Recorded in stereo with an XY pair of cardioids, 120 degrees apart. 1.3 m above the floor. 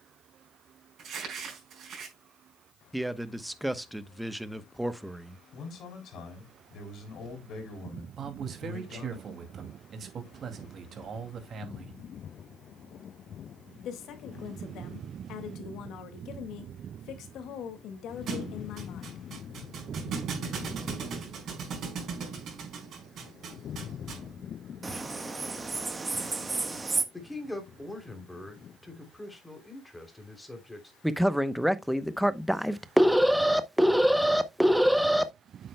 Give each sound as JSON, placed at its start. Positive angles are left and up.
{"t": 1.0, "sound": "crumpling", "azimuth_deg": -50, "distance_m": 4.5}
{"t": 2.9, "sound": "a man speaking", "azimuth_deg": -5, "distance_m": 0.9}
{"t": 5.5, "sound": "a man speaking", "azimuth_deg": 55, "distance_m": 3.5}
{"t": 8.2, "sound": "a man speaking", "azimuth_deg": -45, "distance_m": 2.5}
{"t": 13.8, "sound": "a woman speaking", "azimuth_deg": 70, "distance_m": 1.9}
{"t": 18.3, "sound": "a thud", "azimuth_deg": -55, "distance_m": 5.0}
{"t": 24.8, "sound": "a bird", "azimuth_deg": -20, "distance_m": 1.2}
{"t": 27.1, "sound": "a man speaking", "azimuth_deg": 10, "distance_m": 3.0}
{"t": 31.0, "sound": "a man speaking", "azimuth_deg": 0, "distance_m": 0.8}
{"t": 33.0, "sound": "an alarm", "azimuth_deg": 0, "distance_m": 0.7}